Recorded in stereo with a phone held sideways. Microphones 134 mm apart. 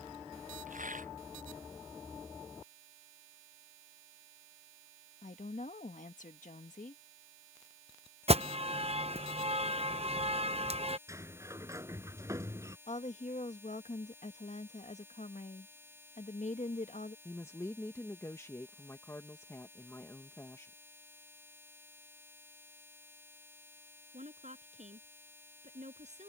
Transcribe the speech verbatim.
I don't know, answered Jonesy. All the heroes welcomed Atalanta as a comrade, and the maiden did all the— You must leave me to negotiate for my cardinal's hat in my own fashion. One o'clock came, but no Priscilla.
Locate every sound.
0.7 s tearing paper: 80° right
5.2 s a woman speaking: 70° left (ahead or behind)
8.3 s an alarm: 50° right (ahead or behind)
11.1 s a sliding door: 20° right (ahead or behind)
12.9 s a woman speaking: 60° left (ahead or behind)
17.2 s a woman speaking: 20° left (ahead or behind)
24.1 s a woman speaking: 60° right (ahead or behind)